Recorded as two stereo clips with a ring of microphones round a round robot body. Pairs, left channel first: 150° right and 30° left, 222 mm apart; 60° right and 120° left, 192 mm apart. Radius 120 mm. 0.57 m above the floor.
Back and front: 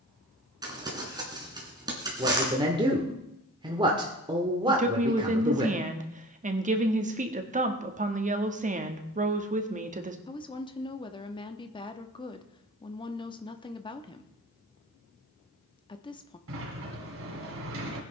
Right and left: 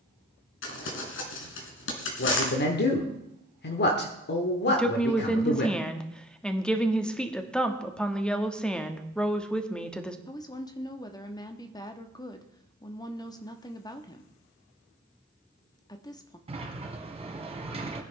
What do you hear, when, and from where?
0.6 s crumpling: 45° right, 2.5 m
2.2 s a man speaking: 40° right, 1.6 m
4.7 s a woman speaking: 20° left, 1.4 m
10.3 s a woman speaking: 105° right, 1.1 m
16.5 s a sliding door: 60° left, 2 m